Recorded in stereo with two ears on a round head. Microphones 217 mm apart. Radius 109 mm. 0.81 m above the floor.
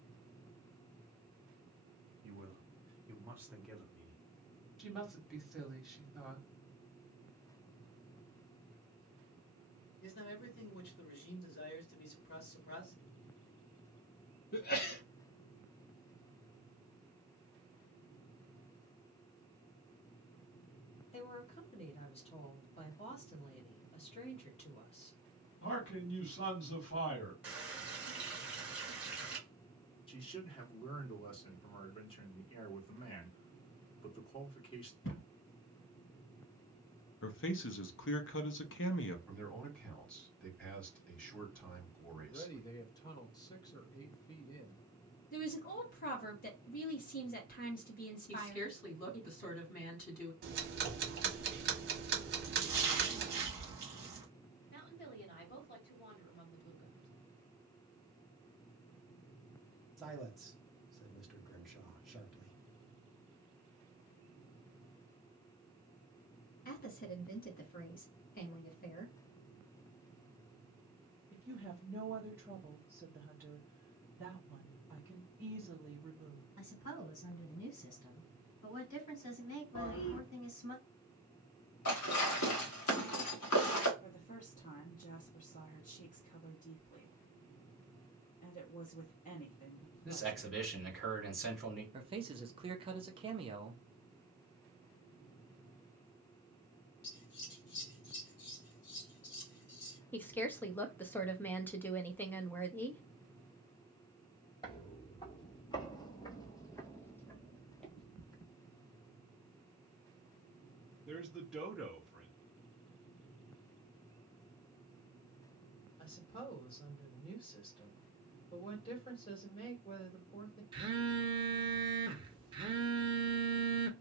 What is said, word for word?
You will. You mustn't get on me. She mustn't be silly, she thought. Is not everything which the regime desires to be suppressed suppressed? They were accompanied, I was told, by a Boston lady, a stranger to us. Hearken, you sons of fire! She should have learned a lesson from our adventure in the air with the man, but the qualification... Her face is as clear-cut as a cameo. From their own accounts, they passed a short time gloriously. Already they have tunneled six or eight feet in. There is an old proverb that really seems at times to be inspiring. He scarcely looked the sort of man to do... Mountain Billy and I both like to wander among the Blue Gums. Silence, said Mister Grimshaw sharply. Athos had invented the phrase, family affair. If you have no other trouble, said the hunter, that one I can easily remove. I suppose, under the new system. But what difference does it make whether the poor thing is smut? For the first time, Jasper saw her cheeks color deeply. And it was with anything. This exhibition occurred in central New... Her face is as clear-cut as a cameo. He scarcely looked the sort of man to do anything unworthy. There's the dodo, friend. I suppose, under the new system. But what difference does it make whether the poor thing...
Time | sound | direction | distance
2.2 | a man speaking | 50° right (ahead or behind) | 1.0 m
4.8 | a woman speaking | centre (ahead or behind) | 1.5 m
10.0 | a man speaking | 45° left (ahead or behind) | 1.8 m
14.5 | a sneeze | 40° left (ahead or behind) | 0.7 m
21.1 | a woman speaking | 25° left (ahead or behind) | 1.7 m
25.6 | a man speaking | 50° left (ahead or behind) | 2 m
27.4 | a running tap | 5° right (ahead or behind) | 1.3 m
30.1 | a man speaking | 25° left (ahead or behind) | 1.4 m
35.0 | a thud | 55° left (ahead or behind) | 2.0 m
37.2 | a man speaking | 50° left (ahead or behind) | 0.6 m
39.3 | a man speaking | 5° left (ahead or behind) | 1.9 m
42.1 | a man speaking | 15° left (ahead or behind) | 0.9 m
45.3 | a woman speaking | 35° left (ahead or behind) | 1.3 m
48.3 | a woman speaking | 30° left (ahead or behind) | 1.3 m
50.4 | ticking | 45° right (ahead or behind) | 1.2 m
52.4 | a splash | 15° right (ahead or behind) | 1.4 m
54.7 | a woman speaking | 45° left (ahead or behind) | 1.8 m
60.0 | a man speaking | centre (ahead or behind) | 1.1 m
66.7 | a woman speaking | 40° left (ahead or behind) | 1.2 m
71.3 | a woman speaking | 10° right (ahead or behind) | 1.0 m
76.6 | a woman speaking | 60° left (ahead or behind) | 1.9 m
79.8 | a toilet flushing | 55° left (ahead or behind) | 0.8 m
81.8 | dishes clattering | 70° left (ahead or behind) | 1.3 m
84.0 | a woman speaking | 35° left (ahead or behind) | 1.5 m
90.0 | a man speaking | centre (ahead or behind) | 1.9 m
91.9 | a man speaking | 20° right (ahead or behind) | 0.8 m
97.0 | scissors | 50° left (ahead or behind) | 2.0 m
100.1 | a woman speaking | 10° left (ahead or behind) | 0.5 m
104.6 | footsteps | 20° left (ahead or behind) | 1.3 m
111.1 | a man speaking | centre (ahead or behind) | 0.8 m
116.0 | a woman speaking | 20° left (ahead or behind) | 1.3 m
120.7 | a phone buzzing | 20° right (ahead or behind) | 0.6 m